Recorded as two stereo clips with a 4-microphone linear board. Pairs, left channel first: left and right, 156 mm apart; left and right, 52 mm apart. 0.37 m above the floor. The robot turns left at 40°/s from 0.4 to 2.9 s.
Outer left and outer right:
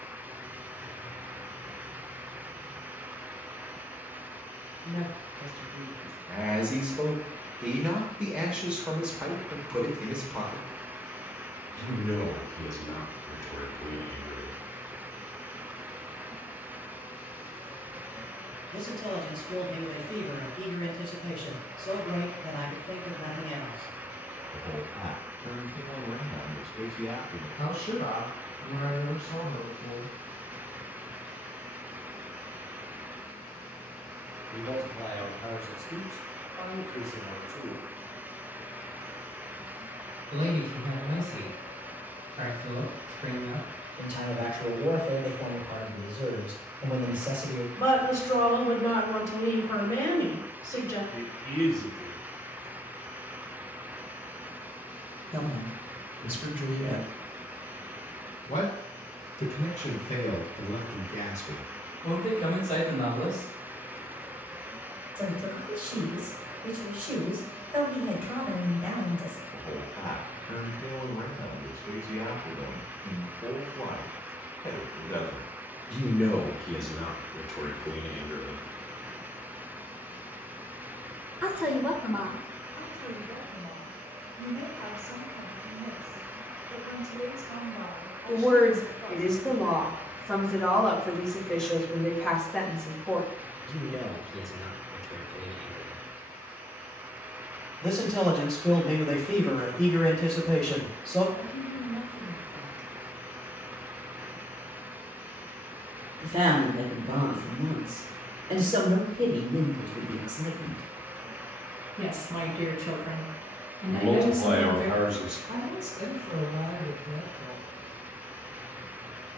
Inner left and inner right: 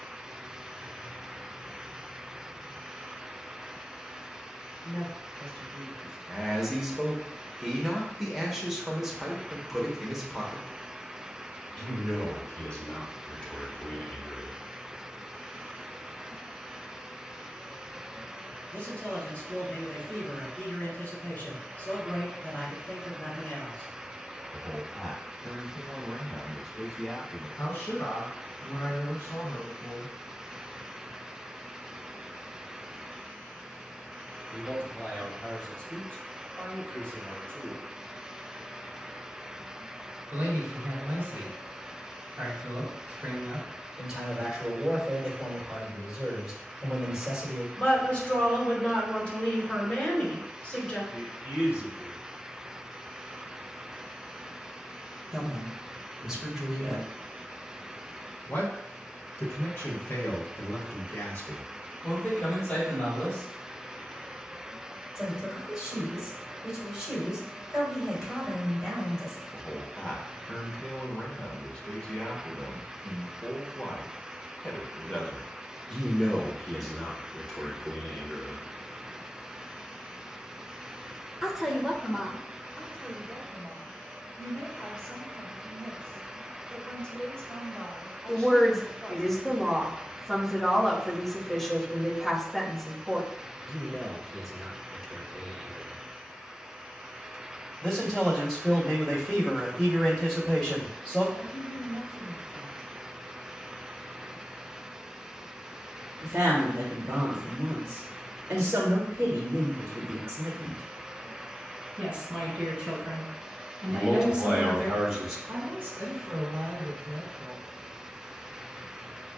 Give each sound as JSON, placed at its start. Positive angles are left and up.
{"t": 4.8, "sound": "a woman speaking", "side_deg": -5, "distance_m": 2.0}
{"t": 6.3, "sound": "a man speaking", "side_deg": -5, "distance_m": 0.8}
{"t": 11.8, "sound": "a man speaking", "side_deg": 20, "distance_m": 1.1}
{"t": 18.7, "sound": "a man speaking", "side_deg": 30, "distance_m": 1.8}
{"t": 24.5, "sound": "a man speaking", "side_deg": 0, "distance_m": 2.0}
{"t": 27.6, "sound": "a man speaking", "side_deg": 45, "distance_m": 1.4}
{"t": 34.5, "sound": "a man speaking", "side_deg": 20, "distance_m": 2.0}
{"t": 40.3, "sound": "a man speaking", "side_deg": -35, "distance_m": 1.4}
{"t": 44.0, "sound": "a man speaking", "side_deg": -10, "distance_m": 1.8}
{"t": 47.7, "sound": "a woman speaking", "side_deg": 20, "distance_m": 1.5}
{"t": 51.1, "sound": "a man speaking", "side_deg": -25, "distance_m": 1.4}
{"t": 55.3, "sound": "a woman speaking", "side_deg": -10, "distance_m": 1.1}
{"t": 58.5, "sound": "a man speaking", "side_deg": 45, "distance_m": 1.3}
{"t": 62.0, "sound": "a man speaking", "side_deg": 15, "distance_m": 1.5}
{"t": 65.2, "sound": "a woman speaking", "side_deg": -10, "distance_m": 2.0}
{"t": 69.5, "sound": "a man speaking", "side_deg": 15, "distance_m": 0.8}
{"t": 75.9, "sound": "a man speaking", "side_deg": 0, "distance_m": 0.8}
{"t": 81.4, "sound": "a woman speaking", "side_deg": -10, "distance_m": 0.8}
{"t": 82.8, "sound": "a woman speaking", "side_deg": 20, "distance_m": 1.1}
{"t": 88.3, "sound": "a woman speaking", "side_deg": 5, "distance_m": 1.1}
{"t": 93.7, "sound": "a man speaking", "side_deg": 0, "distance_m": 0.9}
{"t": 97.8, "sound": "a man speaking", "side_deg": 5, "distance_m": 1.2}
{"t": 101.3, "sound": "a woman speaking", "side_deg": -5, "distance_m": 1.9}
{"t": 106.2, "sound": "a woman speaking", "side_deg": -35, "distance_m": 1.1}
{"t": 112.0, "sound": "a woman speaking", "side_deg": -20, "distance_m": 2.0}
{"t": 113.9, "sound": "a man speaking", "side_deg": -5, "distance_m": 1.6}
{"t": 115.5, "sound": "a woman speaking", "side_deg": -40, "distance_m": 1.4}